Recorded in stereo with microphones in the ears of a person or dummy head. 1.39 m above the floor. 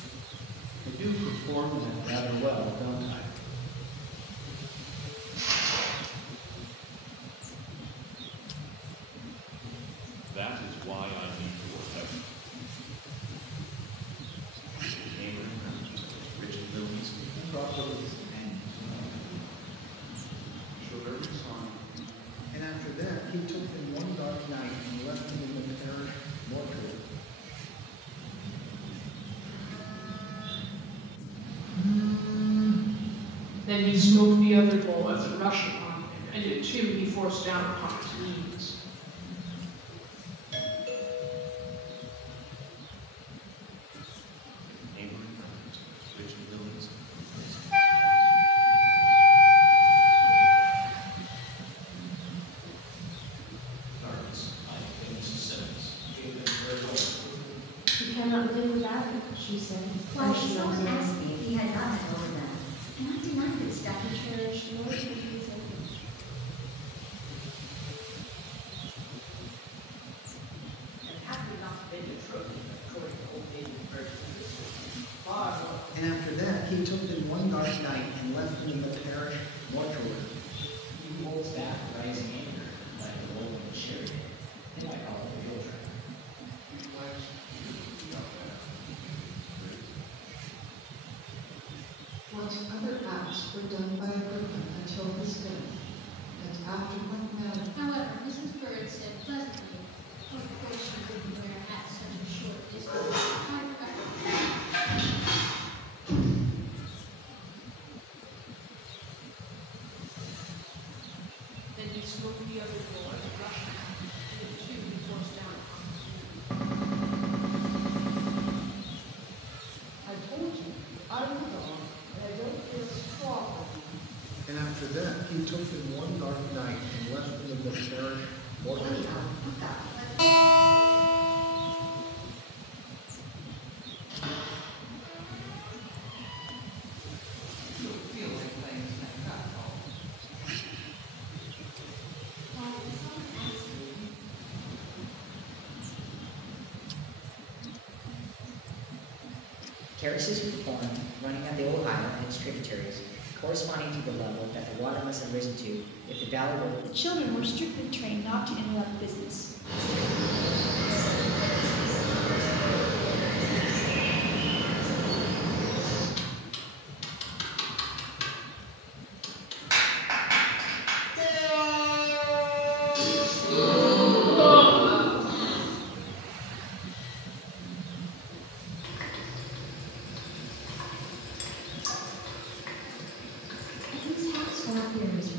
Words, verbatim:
I do perform that rather well, don't I? That is why I need your help. I came in from Richard Milton speaking. Proprio his companions. Sure, every song. And after that, he took them one dark night and left them in the parish mortuary. Then he smote the other bull as it rushed upon him, and it too he forced down upon its knees. He cannot live without it, she said. Well, someone asked me if he had not had over them, and I denied it, Stephen. Cherish, nor could it be taken. And had we not been betrothed, according to old maiden version of history, far more. And after that, he took them one dark night and left them in the parish mortuary. He who holds back rising anger, like a rolling chariot, him I call a wheel track. He flies beautifully up after the king's praises. What other acts were done by Agrippa until his death, and after what manner? However, Missus Bird said pleasantly, of course you wouldn't wear hats such a short distance. I forgot. Then he smote the other bull as it rushed upon him, and it too he forced down upon its knees. I told you, I'm the dog, and I don't care a straw for you. And after that, he took them one dark night and left them in the parish mortuary. Anyhow, look up. Let's... You don't feel like playing tonight, that's all. Well, someone asked me. Terraces were formed, running at the Ohio and its tributaries, corresponding to the level that the water must have risen to if the valley were... The children were strictly trained not to interrupt business. At least half swamp here is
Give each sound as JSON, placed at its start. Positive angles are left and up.
{"t": 0.8, "sound": "a man speaking", "side_deg": -45, "distance_m": 0.8}
{"t": 5.4, "sound": "crumpling", "side_deg": -20, "distance_m": 0.7}
{"t": 10.3, "sound": "a man speaking", "side_deg": -25, "distance_m": 0.5}
{"t": 14.9, "sound": "a man speaking", "side_deg": -65, "distance_m": 0.9}
{"t": 17.4, "sound": "a man speaking", "side_deg": 30, "distance_m": 0.6}
{"t": 20.7, "sound": "a man speaking", "side_deg": -35, "distance_m": 0.9}
{"t": 22.5, "sound": "a man speaking", "side_deg": 50, "distance_m": 0.5}
{"t": 28.1, "sound": "a phone buzzing", "side_deg": 35, "distance_m": 0.9}
{"t": 33.7, "sound": "a woman speaking", "side_deg": -65, "distance_m": 1.7}
{"t": 40.5, "sound": "a doorbell", "side_deg": -50, "distance_m": 1.5}
{"t": 44.7, "sound": "a man speaking", "side_deg": -75, "distance_m": 0.7}
{"t": 47.7, "sound": "a flute", "side_deg": -5, "distance_m": 0.8}
{"t": 54.0, "sound": "a man speaking", "side_deg": 80, "distance_m": 2.0}
{"t": 56.5, "sound": "a camera shutter", "side_deg": -70, "distance_m": 0.9}
{"t": 58.0, "sound": "a woman speaking", "side_deg": 25, "distance_m": 0.9}
{"t": 60.1, "sound": "a woman speaking", "side_deg": 60, "distance_m": 1.0}
{"t": 64.0, "sound": "a woman speaking", "side_deg": -75, "distance_m": 1.0}
{"t": 71.1, "sound": "a man speaking", "side_deg": 65, "distance_m": 1.3}
{"t": 76.0, "sound": "a man speaking", "side_deg": 85, "distance_m": 0.7}
{"t": 81.0, "sound": "a man speaking", "side_deg": 20, "distance_m": 1.6}
{"t": 86.7, "sound": "a man speaking", "side_deg": -55, "distance_m": 1.9}
{"t": 92.3, "sound": "a woman speaking", "side_deg": -15, "distance_m": 1.6}
{"t": 97.8, "sound": "a woman speaking", "side_deg": -80, "distance_m": 2.0}
{"t": 102.9, "sound": "dishes clattering", "side_deg": 50, "distance_m": 0.7}
{"t": 104.9, "sound": "a thud", "side_deg": 10, "distance_m": 1.6}
{"t": 111.8, "sound": "a woman speaking", "side_deg": -70, "distance_m": 1.0}
{"t": 116.5, "sound": "a gunshot", "side_deg": 5, "distance_m": 0.5}
{"t": 120.1, "sound": "a woman speaking", "side_deg": -30, "distance_m": 1.0}
{"t": 124.5, "sound": "a man speaking", "side_deg": -10, "distance_m": 0.6}
{"t": 128.7, "sound": "a woman speaking", "side_deg": -75, "distance_m": 2.0}
{"t": 130.2, "sound": "a guitar", "side_deg": 75, "distance_m": 0.9}
{"t": 134.1, "sound": "a cupboard door", "side_deg": 20, "distance_m": 1.3}
{"t": 137.7, "sound": "a woman speaking", "side_deg": -5, "distance_m": 1.1}
{"t": 142.5, "sound": "a woman speaking", "side_deg": 5, "distance_m": 1.2}
{"t": 150.0, "sound": "a man speaking", "side_deg": -35, "distance_m": 0.6}
{"t": 156.8, "sound": "a woman speaking", "side_deg": 35, "distance_m": 0.6}
{"t": 159.6, "sound": "a bird", "side_deg": 15, "distance_m": 1.5}
{"t": 166.2, "sound": "typing on a keyboard", "side_deg": 40, "distance_m": 0.8}
{"t": 169.7, "sound": "a clap", "side_deg": -15, "distance_m": 1.8}
{"t": 171.2, "sound": "a shout", "side_deg": 75, "distance_m": 1.3}
{"t": 172.9, "sound": "a gasp", "side_deg": 30, "distance_m": 0.9}
{"t": 178.8, "sound": "a running tap", "side_deg": 55, "distance_m": 0.7}
{"t": 183.9, "sound": "a woman speaking", "side_deg": 20, "distance_m": 1.6}